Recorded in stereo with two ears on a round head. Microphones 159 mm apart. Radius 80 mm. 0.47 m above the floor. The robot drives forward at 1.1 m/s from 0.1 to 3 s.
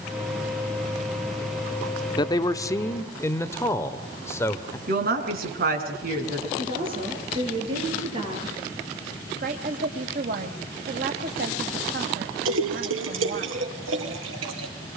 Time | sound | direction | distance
2.2 | a man speaking | 25° left (ahead or behind) | 1.0 m
4.9 | a woman speaking | 55° right (ahead or behind) | 6 m
6.6 | a woman speaking | 30° right (ahead or behind) | 10 m
9.4 | a woman speaking | 50° right (ahead or behind) | 3 m
12.4 | a splash | 90° right | 5 m